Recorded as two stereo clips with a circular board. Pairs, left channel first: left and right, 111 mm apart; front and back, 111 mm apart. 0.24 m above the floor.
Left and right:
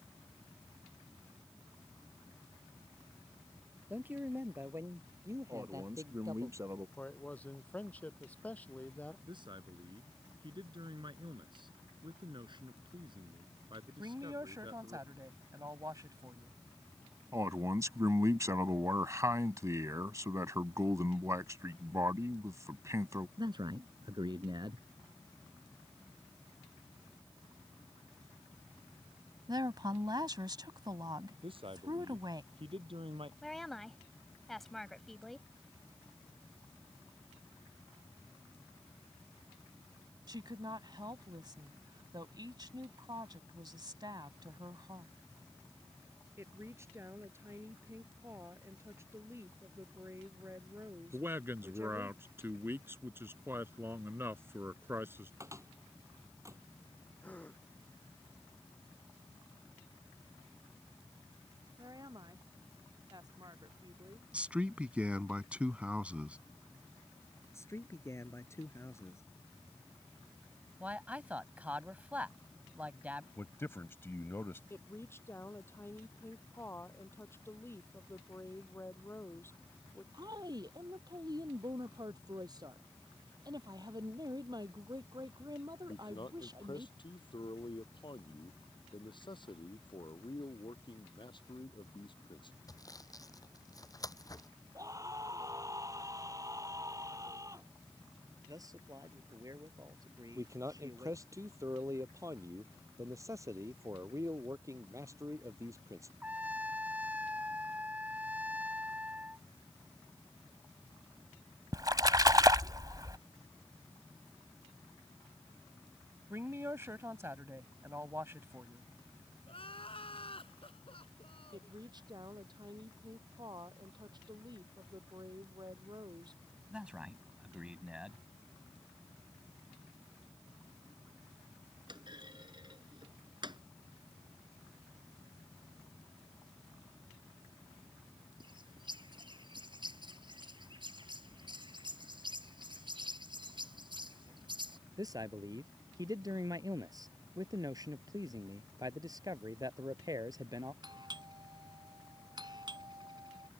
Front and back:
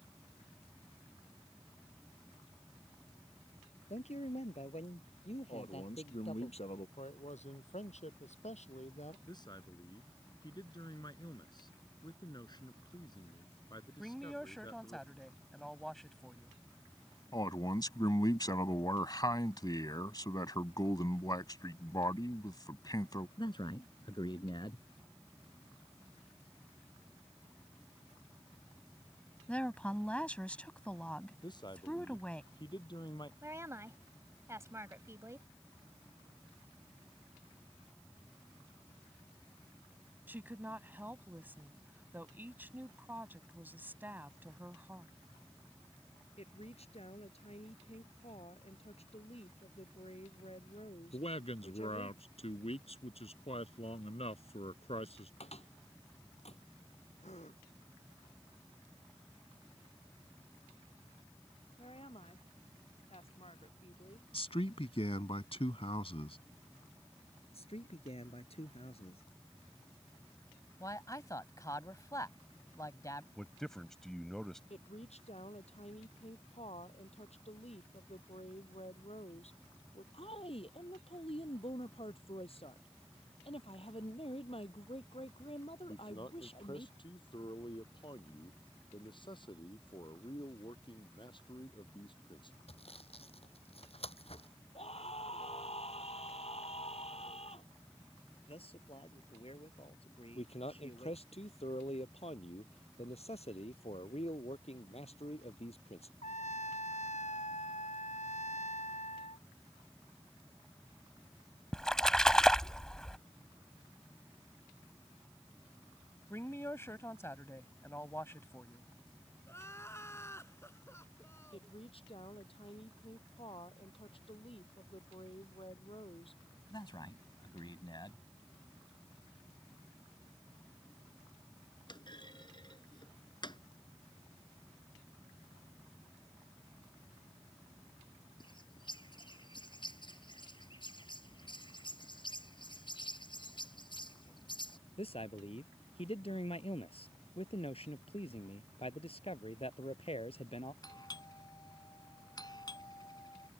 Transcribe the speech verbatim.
Don't you remember when you heard that once, big double... For it was in friendship especially that... This, I believe, he did during my illness, with the notion of pleasing me by the discovery... Bring me your shirt on Saturday, and I'll wash it for you. All at once, Grim leaps out of the water high into the air, so that her golden black-streaked body with the panther... That's right, agreed Ned. Thereupon Lazarus took the log, this I threw believe, it away. He did during my... Where am I? Asked Margaret feebly. She could not help listening, though each new project was a stab to her heart. It reached down a tiny pink paw and touched the leaf of the brave red rose. The wagons were out two weeks, which is quite long enough for a crisis. Where am I? Asked Margaret feebly. The street began by two houses. The street began by two houses. Why, I thought cod were flat, like dab. What difference do you notice? It reached down a tiny pink paw and touched the leaf of the brave red rose. I am Napoleon Bonaparte Froissart, and if I haven't married my great-great-grandmother, I wish I made... too thoroughly upon you the necessity for a real working mastery of these principles. Thus supplied with the wherewithal to breathe. We cannot impress too thoroughly upon you the necessity for a real working mastery of these principles. Bring me your shirt on Saturday, and I'll wash it for you. It reached down a tiny pink paw and touched the leaf of the brave red rose. That's right, agreed Ned. This, I believe, he did during my illness, with the notion of pleasing me by the discovery that the repairs had been all...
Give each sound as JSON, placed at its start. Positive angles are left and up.
{"t": 3.9, "sound": "a man speaking", "azimuth_deg": -15}
{"t": 5.5, "sound": "a man speaking", "azimuth_deg": -25}
{"t": 7.0, "sound": "a man speaking", "azimuth_deg": 15}
{"t": 9.3, "sound": "a man speaking", "azimuth_deg": -50}
{"t": 14.0, "sound": "a woman speaking", "azimuth_deg": -85}
{"t": 17.3, "sound": "a man speaking", "azimuth_deg": -40}
{"t": 23.4, "sound": "a man speaking", "azimuth_deg": -45}
{"t": 29.5, "sound": "a woman speaking", "azimuth_deg": -75}
{"t": 31.4, "sound": "a man speaking", "azimuth_deg": -50}
{"t": 33.4, "sound": "a woman speaking", "azimuth_deg": 175}
{"t": 40.3, "sound": "a woman speaking", "azimuth_deg": -115}
{"t": 46.4, "sound": "a woman speaking", "azimuth_deg": -25}
{"t": 51.1, "sound": "a man speaking", "azimuth_deg": -20}
{"t": 55.4, "sound": "a cupboard door", "azimuth_deg": -25}
{"t": 57.2, "sound": "a gasp", "azimuth_deg": 15}
{"t": 61.8, "sound": "a woman speaking", "azimuth_deg": -35}
{"t": 64.3, "sound": "a man speaking", "azimuth_deg": -15}
{"t": 67.5, "sound": "a man speaking", "azimuth_deg": 25}
{"t": 70.8, "sound": "a man speaking", "azimuth_deg": -25}
{"t": 73.4, "sound": "a man speaking", "azimuth_deg": 80}
{"t": 74.7, "sound": "a woman speaking", "azimuth_deg": 20}
{"t": 80.1, "sound": "a woman speaking", "azimuth_deg": -35}
{"t": 85.9, "sound": "a man speaking", "azimuth_deg": 45}
{"t": 92.7, "sound": "sawing", "azimuth_deg": 30}
{"t": 94.8, "sound": "a scream", "azimuth_deg": -30}
{"t": 98.5, "sound": "a man speaking", "azimuth_deg": -35}
{"t": 100.3, "sound": "a man speaking", "azimuth_deg": -25}
{"t": 106.2, "sound": "a trumpet", "azimuth_deg": -15}
{"t": 111.7, "sound": "a splash", "azimuth_deg": -80}
{"t": 116.3, "sound": "a woman speaking", "azimuth_deg": -45}
{"t": 119.5, "sound": "crying", "azimuth_deg": 65}
{"t": 121.5, "sound": "a woman speaking", "azimuth_deg": -40}
{"t": 126.7, "sound": "a man speaking", "azimuth_deg": -15}
{"t": 131.9, "sound": "a clunk", "azimuth_deg": -45}
{"t": 138.4, "sound": "a bird", "azimuth_deg": -45}
{"t": 145.0, "sound": "a man speaking", "azimuth_deg": -35}
{"t": 150.8, "sound": "a doorbell", "azimuth_deg": -50}